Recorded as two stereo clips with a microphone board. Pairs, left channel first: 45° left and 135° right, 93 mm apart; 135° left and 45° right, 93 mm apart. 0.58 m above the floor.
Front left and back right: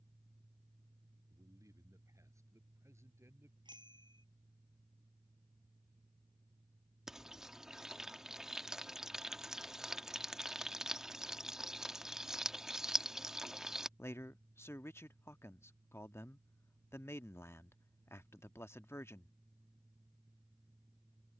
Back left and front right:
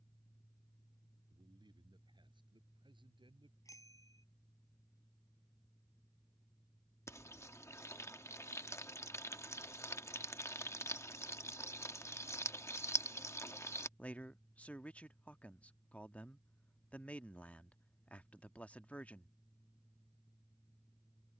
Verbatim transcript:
We'll live in the past, the present, and the... Later, Sir Richard Hawkins called them the Maidenland, after the Blessed Virgin.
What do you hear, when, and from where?
1.3 s a man speaking: 85° right; by 3.5 s 75° right
3.6 s a bicycle bell: 170° right
7.1 s frying: 145° left
14.0 s a man speaking: 75° left